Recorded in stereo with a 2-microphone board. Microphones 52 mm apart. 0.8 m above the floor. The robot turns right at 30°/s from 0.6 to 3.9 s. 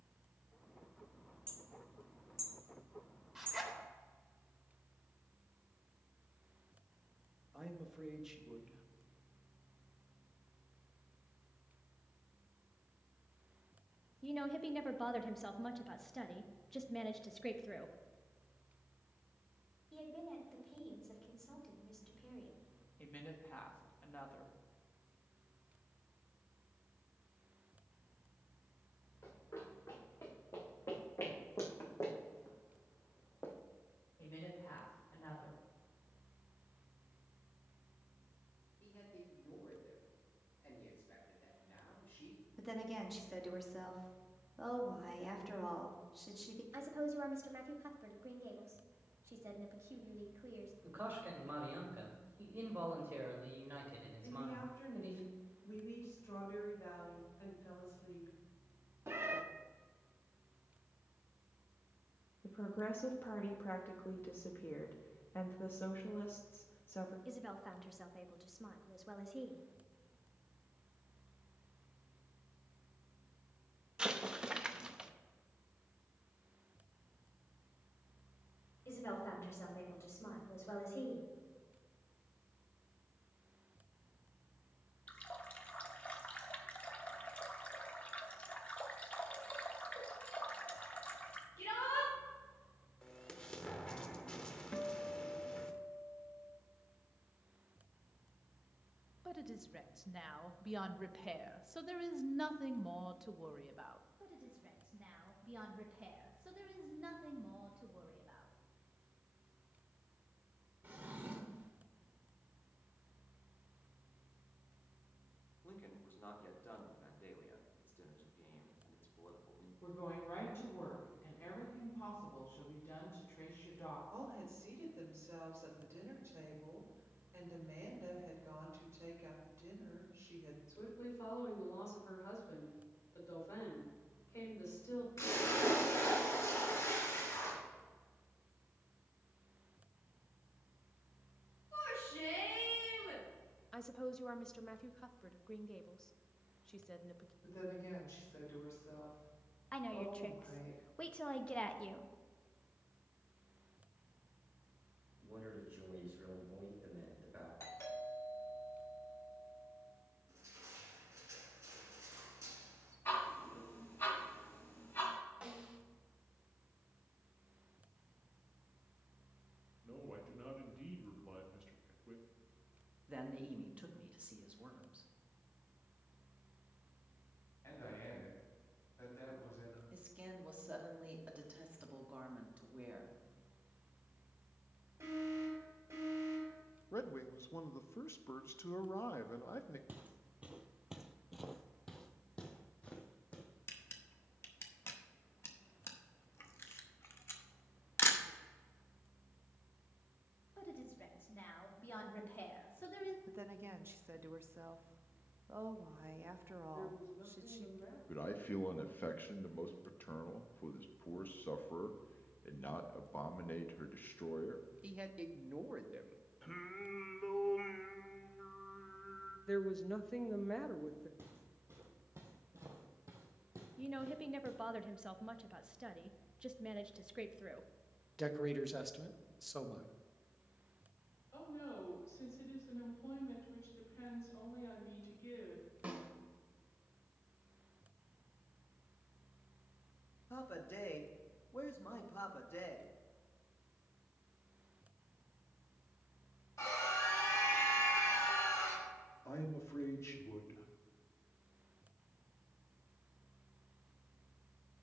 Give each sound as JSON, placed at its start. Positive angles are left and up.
{"t": 1.5, "sound": "hammering", "side_deg": 15, "distance_m": 1.2}
{"t": 3.4, "sound": "a zipper", "side_deg": -5, "distance_m": 2.0}
{"t": 7.5, "sound": "a man speaking", "side_deg": -10, "distance_m": 1.1}
{"t": 14.2, "sound": "a woman speaking", "side_deg": 5, "distance_m": 0.6}
{"t": 19.9, "sound": "a woman speaking", "side_deg": 10, "distance_m": 2.0}
{"t": 23.0, "sound": "a woman speaking", "side_deg": 35, "distance_m": 1.2}
{"t": 29.2, "sound": "running footsteps", "side_deg": 70, "distance_m": 4.5}
{"t": 34.2, "sound": "a woman speaking", "side_deg": 80, "distance_m": 3.0}
{"t": 38.8, "sound": "a man speaking", "side_deg": 45, "distance_m": 3.0}
{"t": 42.6, "sound": "a woman speaking", "side_deg": 0, "distance_m": 1.7}
{"t": 46.7, "sound": "a woman speaking", "side_deg": -60, "distance_m": 1.3}
{"t": 50.8, "sound": "a man speaking", "side_deg": -50, "distance_m": 2.5}
{"t": 54.2, "sound": "a woman speaking", "side_deg": 75, "distance_m": 4.0}
{"t": 59.1, "sound": "a cat meowing", "side_deg": -50, "distance_m": 0.7}
{"t": 62.4, "sound": "a woman speaking", "side_deg": 45, "distance_m": 0.9}
{"t": 67.2, "sound": "a woman speaking", "side_deg": 0, "distance_m": 0.8}
{"t": 74.0, "sound": "an explosion", "side_deg": -15, "distance_m": 0.6}
{"t": 78.8, "sound": "a woman speaking", "side_deg": 60, "distance_m": 3.5}
{"t": 85.1, "sound": "a running tap", "side_deg": 25, "distance_m": 0.9}
{"t": 91.6, "sound": "a shout", "side_deg": 80, "distance_m": 2.5}
{"t": 93.0, "sound": "an explosion", "side_deg": 15, "distance_m": 0.8}
{"t": 94.7, "sound": "a guitar", "side_deg": 20, "distance_m": 0.7}
{"t": 99.2, "sound": "a woman speaking", "side_deg": -5, "distance_m": 0.5}
{"t": 104.2, "sound": "a woman speaking", "side_deg": -20, "distance_m": 0.9}
{"t": 110.8, "sound": "a drawer", "side_deg": -35, "distance_m": 1.1}
{"t": 115.6, "sound": "a man speaking", "side_deg": 40, "distance_m": 1.5}
{"t": 119.8, "sound": "a woman speaking", "side_deg": 55, "distance_m": 1.9}
{"t": 124.1, "sound": "a woman speaking", "side_deg": -60, "distance_m": 2.5}
{"t": 130.7, "sound": "a woman speaking", "side_deg": 75, "distance_m": 3.5}
{"t": 135.2, "sound": "a splash", "side_deg": 75, "distance_m": 4.0}
{"t": 141.7, "sound": "a shout", "side_deg": 75, "distance_m": 4.5}
{"t": 143.7, "sound": "a woman speaking", "side_deg": 10, "distance_m": 0.6}
{"t": 147.4, "sound": "a woman speaking", "side_deg": 70, "distance_m": 3.5}
{"t": 149.7, "sound": "a woman speaking", "side_deg": 25, "distance_m": 0.7}
{"t": 155.2, "sound": "a man speaking", "side_deg": -25, "distance_m": 3.0}
{"t": 157.6, "sound": "a doorbell", "side_deg": 70, "distance_m": 2.0}
{"t": 160.3, "sound": "crushing", "side_deg": -75, "distance_m": 2.0}
{"t": 163.1, "sound": "ticking", "side_deg": 50, "distance_m": 2.5}
{"t": 165.4, "sound": "a snare drum", "side_deg": -20, "distance_m": 1.2}
{"t": 169.8, "sound": "a man speaking", "side_deg": -10, "distance_m": 1.1}
{"t": 173.1, "sound": "a man speaking", "side_deg": -25, "distance_m": 1.2}
{"t": 177.6, "sound": "a man speaking", "side_deg": 60, "distance_m": 4.5}
{"t": 179.9, "sound": "a woman speaking", "side_deg": -30, "distance_m": 1.5}
{"t": 185.0, "sound": "an alarm", "side_deg": -65, "distance_m": 3.5}
{"t": 186.9, "sound": "a man speaking", "side_deg": 55, "distance_m": 0.6}
{"t": 189.9, "sound": "footsteps", "side_deg": -35, "distance_m": 0.9}
{"t": 193.7, "sound": "a camera shutter", "side_deg": 55, "distance_m": 0.8}
{"t": 200.6, "sound": "a woman speaking", "side_deg": 45, "distance_m": 1.4}
{"t": 203.3, "sound": "a woman speaking", "side_deg": -50, "distance_m": 0.6}
{"t": 206.7, "sound": "a woman speaking", "side_deg": 60, "distance_m": 1.7}
{"t": 208.1, "sound": "a man speaking", "side_deg": 40, "distance_m": 0.7}
{"t": 214.8, "sound": "a man speaking", "side_deg": -20, "distance_m": 0.8}
{"t": 216.4, "sound": "singing", "side_deg": 5, "distance_m": 0.6}
{"t": 219.5, "sound": "a woman speaking", "side_deg": 10, "distance_m": 0.6}
{"t": 221.2, "sound": "footsteps", "side_deg": -50, "distance_m": 2.0}
{"t": 223.8, "sound": "a woman speaking", "side_deg": -15, "distance_m": 0.6}
{"t": 228.2, "sound": "a man speaking", "side_deg": 0, "distance_m": 0.7}
{"t": 231.3, "sound": "a woman speaking", "side_deg": 65, "distance_m": 4.5}
{"t": 235.8, "sound": "a snare drum", "side_deg": -30, "distance_m": 1.4}
{"t": 240.3, "sound": "a man speaking", "side_deg": 45, "distance_m": 1.0}
{"t": 246.6, "sound": "a scream", "side_deg": 75, "distance_m": 4.0}
{"t": 249.2, "sound": "a man speaking", "side_deg": 65, "distance_m": 1.2}